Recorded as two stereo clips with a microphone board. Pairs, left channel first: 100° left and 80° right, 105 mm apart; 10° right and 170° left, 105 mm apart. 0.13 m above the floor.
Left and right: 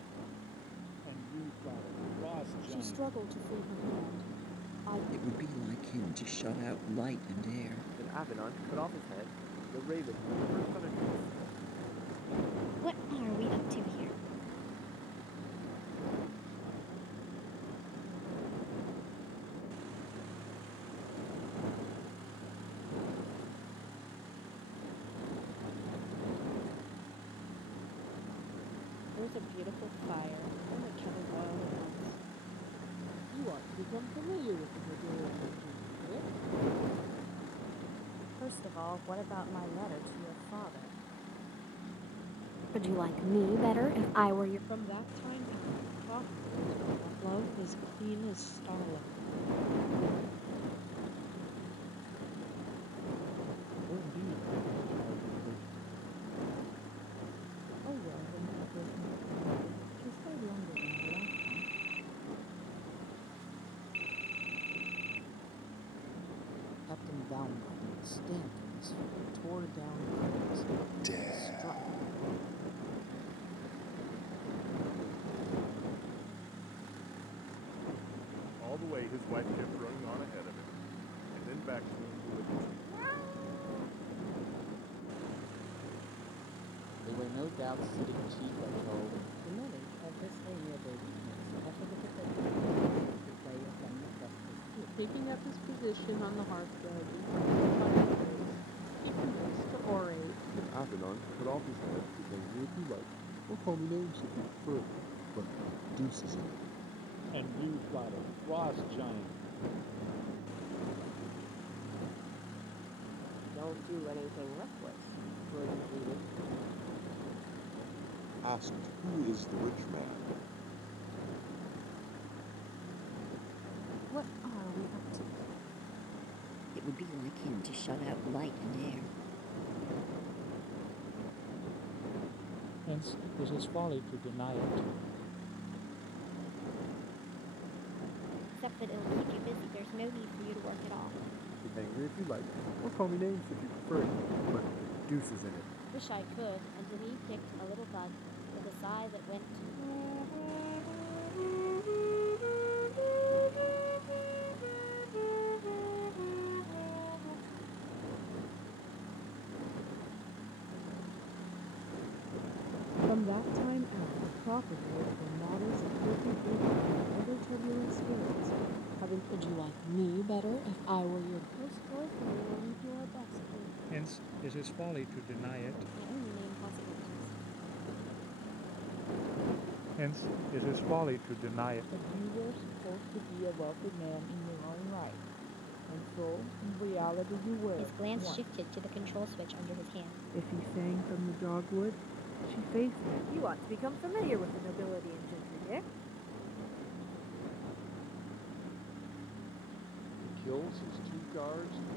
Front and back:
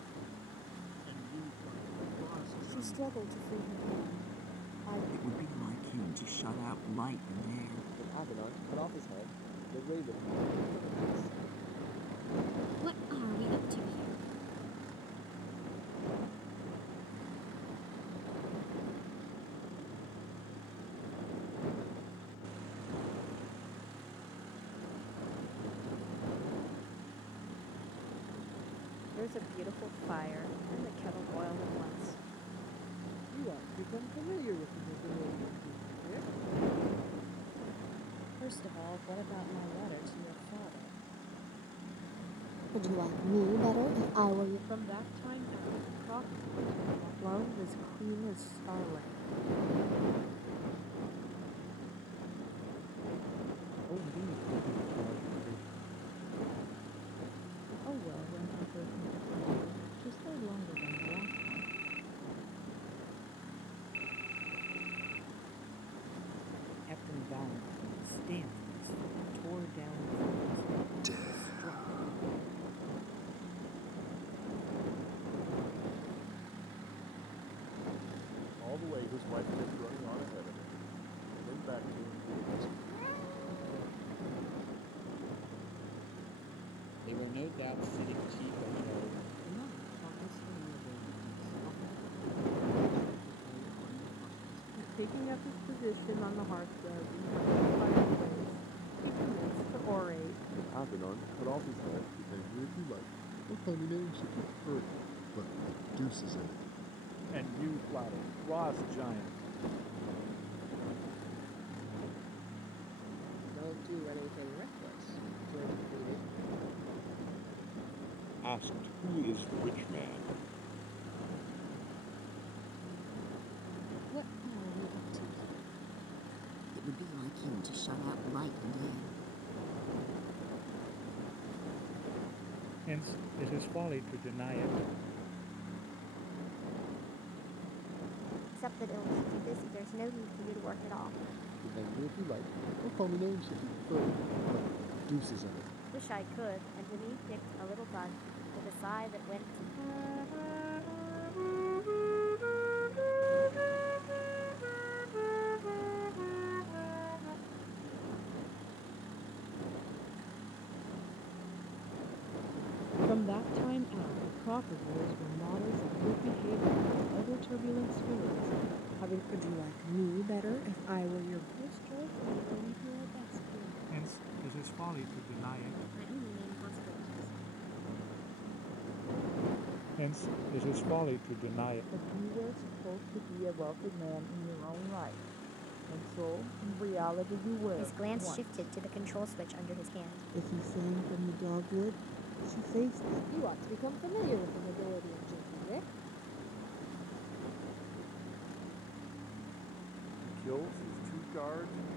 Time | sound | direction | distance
1.0 | a man speaking | 150° left | ?
2.7 | a woman speaking | 65° right | ?
5.1 | a woman speaking | 25° left | ?
8.0 | a man speaking | 5° right | ?
12.8 | a woman speaking | straight behind | ?
29.2 | a woman speaking | 105° right | ?
33.3 | a woman speaking | 65° right | ?
38.4 | a woman speaking | 30° left | ?
42.7 | a woman speaking | 170° right | ?
44.7 | a woman speaking | 130° left | ?
47.2 | a woman speaking | 110° left | ?
53.9 | a man speaking | 90° right | ?
57.9 | a woman speaking | 95° right | ?
60.8 | a phone ringing | 100° left | ?
66.9 | a man speaking | 60° left | ?
71.0 | whispering | 130° left | ?
78.6 | a man speaking | 140° right | ?
82.9 | a cat meowing | 25° right | ?
87.0 | a man speaking | 30° right | ?
89.5 | a man speaking | 30° right | ?
95.0 | a woman speaking | 50° left | ?
100.5 | a man speaking | 40° left | ?
102.2 | a man speaking | 40° right | ?
107.3 | a man speaking | 110° right | ?
113.5 | a woman speaking | 145° right | ?
118.4 | a man speaking | 80° right | ?
124.1 | a woman speaking | 40° left | ?
126.8 | a woman speaking | 175° left | ?
132.9 | a man speaking | 95° left | ?
138.6 | a woman speaking | 75° right | ?
141.6 | a man speaking | 175° left | ?
145.9 | a woman speaking | 70° left | ?
149.8 | a flute | 95° left | ?
163.1 | a woman speaking | 90° right | ?
169.3 | a woman speaking | 105° left | ?
171.6 | a woman speaking | 160° left | ?
173.9 | a man speaking | 25° left | ?
175.9 | a woman speaking | 70° left | ?
180.0 | a man speaking | 15° right | ?
181.9 | a woman speaking | 110° left | ?
187.8 | a woman speaking | 100° right | ?
190.3 | a woman speaking | straight behind | ?
193.3 | a woman speaking | 10° right | ?
200.2 | a man speaking | 60° left | ?